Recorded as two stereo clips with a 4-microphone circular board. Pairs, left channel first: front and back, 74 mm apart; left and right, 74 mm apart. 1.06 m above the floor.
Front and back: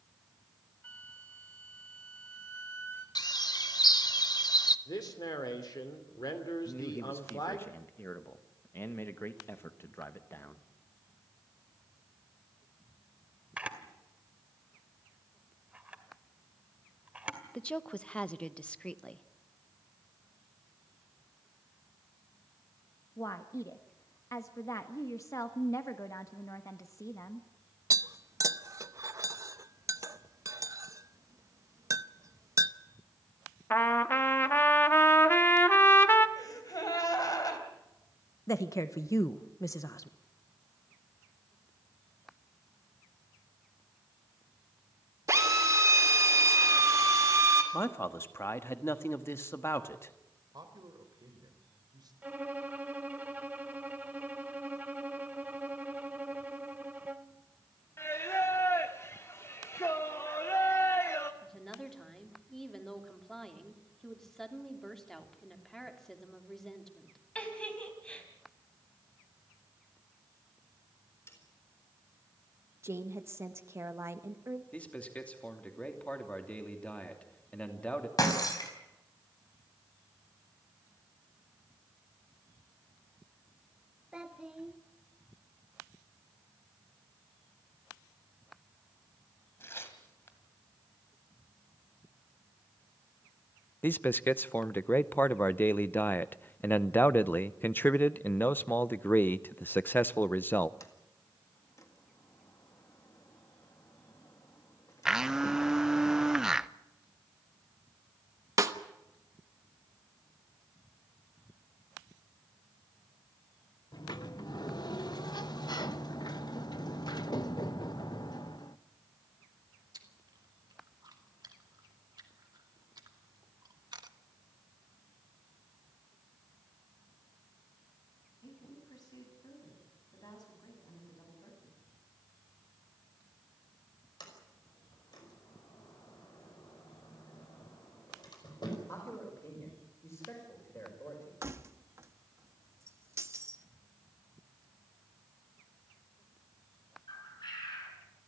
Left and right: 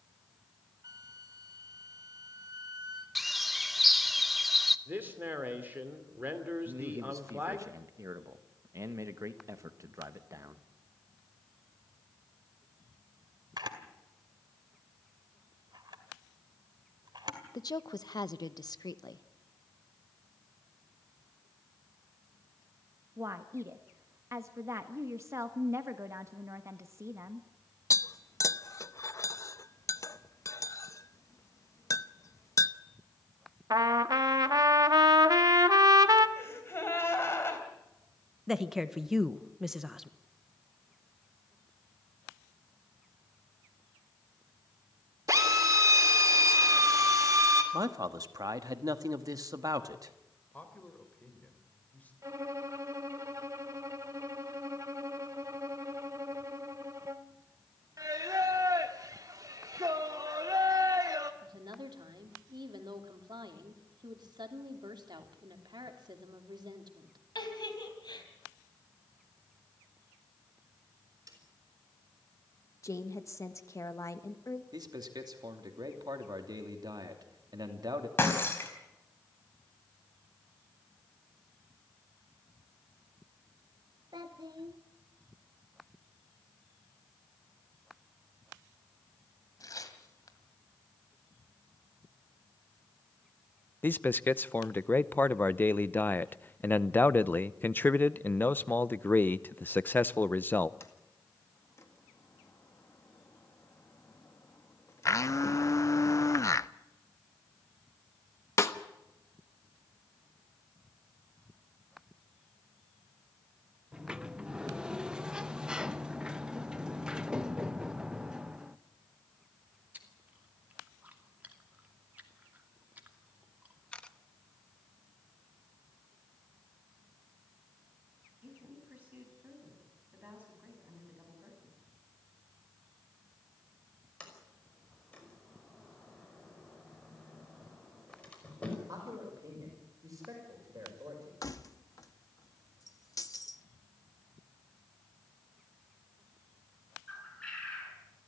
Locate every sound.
0.8 s a flute: 65° right, 2 m
3.1 s a bird: 5° right, 0.9 m
4.9 s a man speaking: 25° right, 2.5 m
6.7 s a man speaking: 55° right, 1.4 m
13.6 s a camera shutter: 105° right, 2 m
17.5 s a woman speaking: 75° left, 0.8 m
23.2 s a woman speaking: 45° right, 1.3 m
27.9 s tapping: 135° left, 0.7 m
33.7 s a trumpet: 60° right, 1.1 m
36.4 s a gasp: 35° left, 3 m
38.5 s a woman speaking: 10° right, 1.0 m
45.3 s a drill: 135° right, 3 m
47.7 s a man speaking: 55° right, 1.4 m
50.5 s a man speaking: 155° left, 3.5 m
52.2 s a violin: 120° right, 1.1 m
58.0 s singing: 55° right, 1.7 m
61.4 s a woman speaking: 85° right, 2.5 m
67.3 s a giggle: 75° left, 3.5 m
71.3 s a snare drum: 50° right, 6 m
72.8 s a woman speaking: 130° left, 1.5 m
74.7 s a man speaking: 70° right, 3 m
78.2 s breaking glass: 30° left, 4 m
84.1 s a child speaking: 100° right, 1.4 m
89.6 s tearing paper: 55° left, 2 m
93.8 s a man speaking: 40° left, 0.6 m
100.8 s a sliding door: 40° left, 2.0 m
105.0 s a blender: 100° left, 0.6 m
108.6 s a snare drum: 140° left, 1.3 m
113.9 s a sliding door: 15° right, 0.6 m
119.9 s chewing: 160° right, 2.5 m
123.9 s a camera shutter: 165° left, 1.0 m
128.4 s a woman speaking: 25° right, 7.5 m
134.2 s a sliding door: 15° left, 5 m
138.9 s a man speaking: 50° right, 5.5 m
141.4 s keys jangling: 125° left, 0.9 m
147.1 s a bird: 10° left, 6 m